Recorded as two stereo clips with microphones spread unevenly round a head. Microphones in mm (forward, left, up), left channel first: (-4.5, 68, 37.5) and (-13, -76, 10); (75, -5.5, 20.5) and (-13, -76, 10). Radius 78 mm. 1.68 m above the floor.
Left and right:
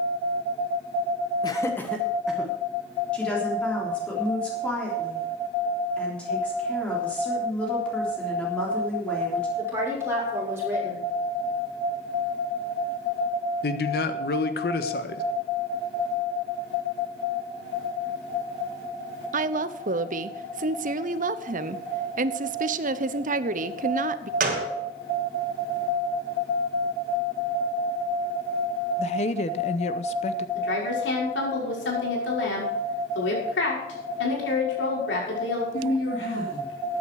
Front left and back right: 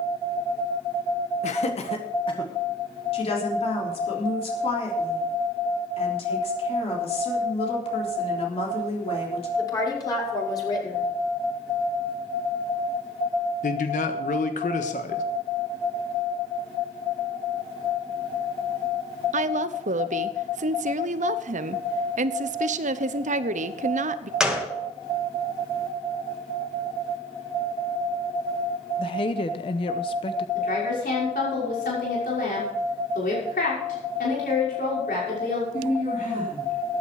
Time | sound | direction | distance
1.4 | laughter | 25° left | 1.5 m
3.1 | a woman speaking | 5° left | 3.5 m
9.6 | a woman speaking | 15° right | 6.5 m
13.6 | a man speaking | 70° left | 1.3 m
19.3 | a woman speaking | 130° right | 0.8 m
24.4 | a gunshot | 60° right | 2.5 m
29.0 | a woman speaking | 70° left | 0.7 m
30.6 | a woman speaking | 75° left | 5.5 m
35.7 | a woman speaking | 95° left | 4 m